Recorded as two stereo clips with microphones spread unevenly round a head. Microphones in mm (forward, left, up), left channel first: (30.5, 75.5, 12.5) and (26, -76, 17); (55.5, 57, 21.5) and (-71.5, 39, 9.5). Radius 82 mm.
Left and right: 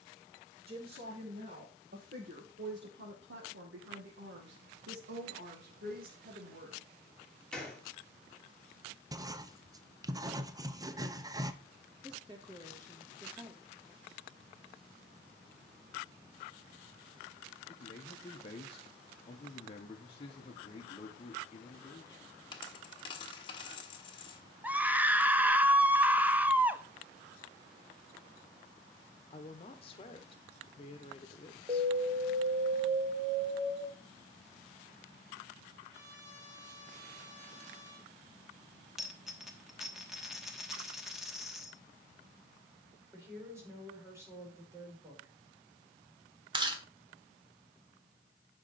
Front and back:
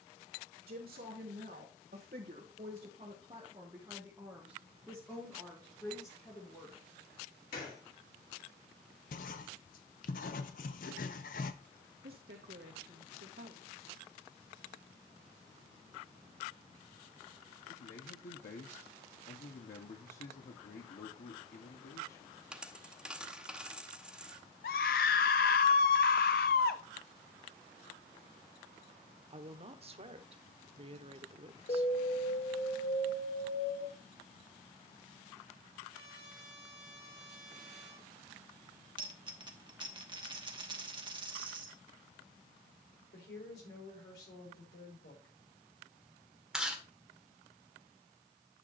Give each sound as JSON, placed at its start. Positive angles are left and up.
{"t": 0.7, "sound": "a woman speaking", "azimuth_deg": -145, "distance_m": 2.5}
{"t": 7.5, "sound": "a gunshot", "azimuth_deg": 0, "distance_m": 3.0}
{"t": 9.1, "sound": "writing", "azimuth_deg": -25, "distance_m": 0.8}
{"t": 12.0, "sound": "a woman speaking", "azimuth_deg": -160, "distance_m": 1.8}
{"t": 17.7, "sound": "a man speaking", "azimuth_deg": 35, "distance_m": 1.3}
{"t": 22.5, "sound": "a dropped coin", "azimuth_deg": 100, "distance_m": 1.1}
{"t": 24.6, "sound": "a scream", "azimuth_deg": -15, "distance_m": 0.8}
{"t": 29.3, "sound": "a woman speaking", "azimuth_deg": 145, "distance_m": 1.1}
{"t": 31.7, "sound": "an alarm", "azimuth_deg": -35, "distance_m": 1.5}
{"t": 35.9, "sound": "a trumpet", "azimuth_deg": -25, "distance_m": 6.0}
{"t": 39.0, "sound": "a dropped coin", "azimuth_deg": -175, "distance_m": 1.0}
{"t": 43.1, "sound": "a woman speaking", "azimuth_deg": -20, "distance_m": 5.0}
{"t": 46.5, "sound": "chewing", "azimuth_deg": -80, "distance_m": 1.2}